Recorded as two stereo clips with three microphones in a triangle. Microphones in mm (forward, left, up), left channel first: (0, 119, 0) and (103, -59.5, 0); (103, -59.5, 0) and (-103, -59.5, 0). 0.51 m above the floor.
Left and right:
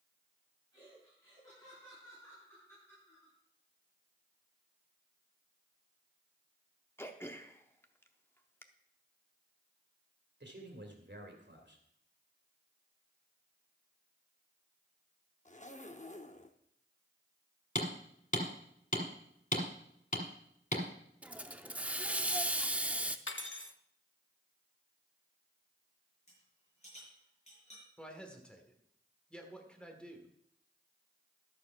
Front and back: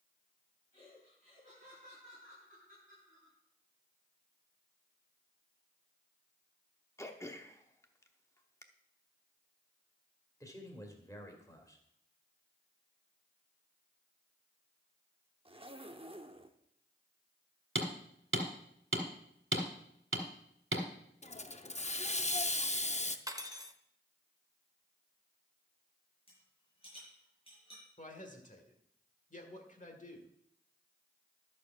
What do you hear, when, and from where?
0.7 s laughter: 45° left, 7 m; by 3.4 s 40° left, 6 m
7.0 s throat clearing: 55° left, 0.8 m
10.4 s a man speaking: 70° right, 2 m
15.4 s a zipper: 140° left, 0.7 m
17.8 s hammering: 170° left, 1.6 m
21.2 s a hiss: 20° left, 0.6 m
23.3 s cutlery clinking: 110° left, 0.7 m
26.3 s a rattle: 65° left, 6.5 m
28.0 s a man speaking: 35° left, 1.6 m